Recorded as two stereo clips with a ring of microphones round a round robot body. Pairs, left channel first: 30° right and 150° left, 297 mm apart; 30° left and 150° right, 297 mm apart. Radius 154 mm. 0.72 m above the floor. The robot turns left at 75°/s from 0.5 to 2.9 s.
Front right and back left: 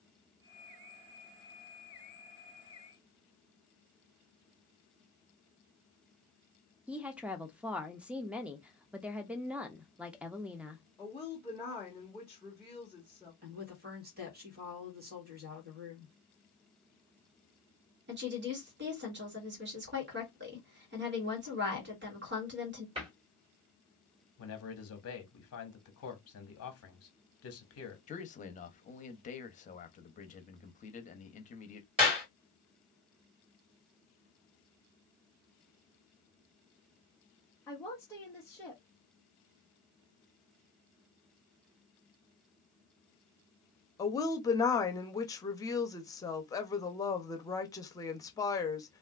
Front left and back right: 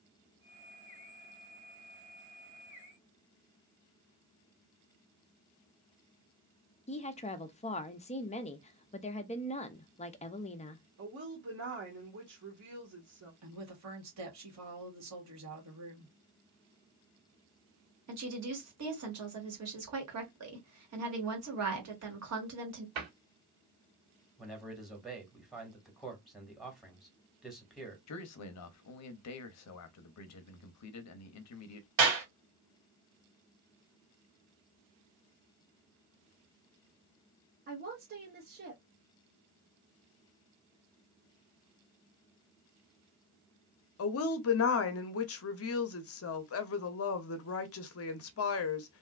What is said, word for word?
He had travelled far and seen many, but there had been none like Evelina. A will benign in which reveals itself. And with a firm step she followed the soldiers out of the room. And she deduced the essentials of his wishes quite correctly, and having once arrived at them, clung to them to... Whenever it is obeyed, we find that the corpse and the offerings disappear. Curiously enough, only a day or so after the bridge had been completed and the intermediate... I won't stay in this ship. A will benign in which reveals itself ever the love that righteously inspires,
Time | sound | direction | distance
6.9 | a woman speaking | 70° left | 0.5 m
11.0 | a woman speaking | 115° right | 1.3 m
13.4 | a woman speaking | 155° right | 1.6 m
18.1 | a woman speaking | 165° right | 1.7 m
22.9 | a cupboard door | 135° right | 1.5 m
24.4 | a man speaking | 60° right | 1.4 m
28.1 | a man speaking | 30° left | 0.7 m
32.0 | a clap | 135° right | 1.9 m
37.7 | a woman speaking | 105° right | 0.9 m
44.0 | a woman speaking | 45° left | 0.7 m